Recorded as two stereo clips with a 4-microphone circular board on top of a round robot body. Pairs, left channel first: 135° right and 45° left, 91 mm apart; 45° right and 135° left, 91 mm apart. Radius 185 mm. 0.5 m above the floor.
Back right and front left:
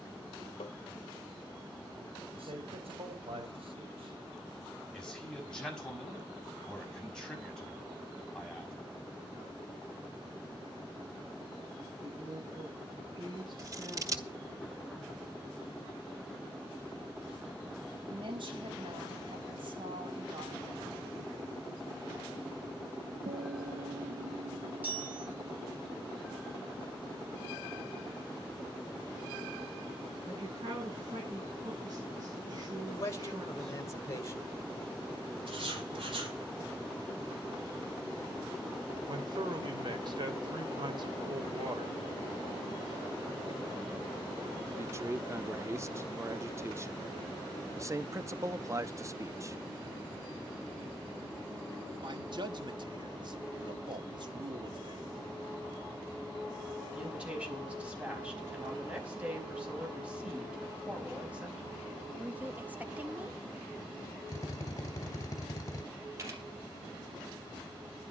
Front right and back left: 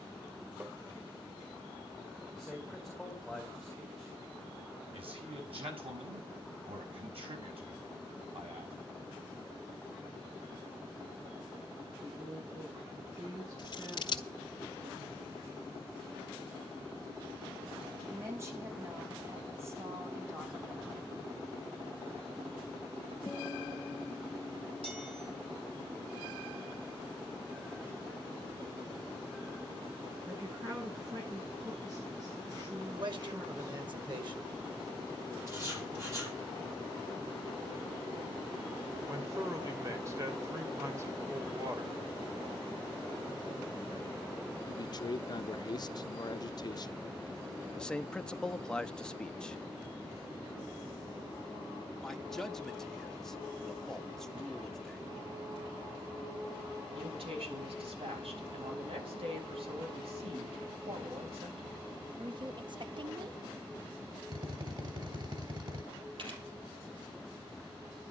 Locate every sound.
0.6 s tapping: 155° right, 0.8 m
2.3 s a man speaking: 50° left, 3.5 m
4.9 s a man speaking: 140° left, 5.5 m
11.9 s a woman speaking: 85° left, 8 m
13.6 s scissors: 5° right, 1.7 m
18.1 s a woman speaking: 75° left, 5.5 m
23.3 s a guitar: 30° left, 0.8 m
24.8 s a chime: 115° left, 8.5 m
30.3 s a woman speaking: 90° left, 9.5 m
32.9 s a man speaking: 165° left, 2.5 m
35.5 s writing: 70° left, 6.5 m
39.1 s a man speaking: 80° left, 3.5 m
44.7 s a man speaking: 10° right, 1.2 m
47.8 s a man speaking: 30° left, 1.1 m
52.0 s a man speaking: 40° left, 2.0 m
56.9 s a woman speaking: 120° left, 5 m
62.2 s a woman speaking: 115° left, 2.5 m
64.3 s a drill: 170° left, 3 m
66.2 s a camera shutter: 105° left, 4 m